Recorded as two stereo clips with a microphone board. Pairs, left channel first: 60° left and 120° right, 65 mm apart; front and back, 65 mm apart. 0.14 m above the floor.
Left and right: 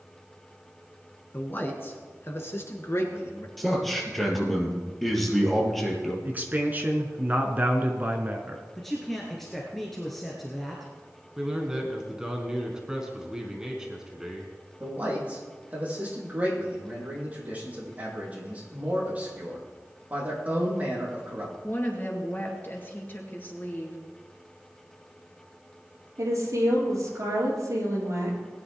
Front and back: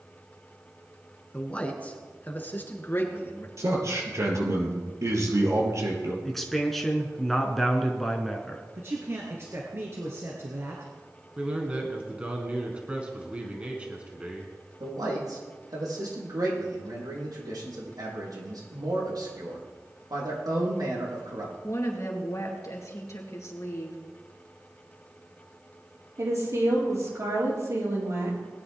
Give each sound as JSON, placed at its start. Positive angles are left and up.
{"t": 1.3, "sound": "a man speaking", "azimuth_deg": 55, "distance_m": 1.7}
{"t": 3.6, "sound": "a man speaking", "azimuth_deg": 145, "distance_m": 3.0}
{"t": 6.2, "sound": "a man speaking", "azimuth_deg": -85, "distance_m": 1.3}
{"t": 8.8, "sound": "a man speaking", "azimuth_deg": 145, "distance_m": 1.8}
{"t": 11.4, "sound": "a man speaking", "azimuth_deg": -175, "distance_m": 1.5}
{"t": 14.8, "sound": "a man speaking", "azimuth_deg": 175, "distance_m": 4.5}
{"t": 21.6, "sound": "a woman speaking", "azimuth_deg": 10, "distance_m": 2.5}
{"t": 26.2, "sound": "a woman speaking", "azimuth_deg": -150, "distance_m": 4.5}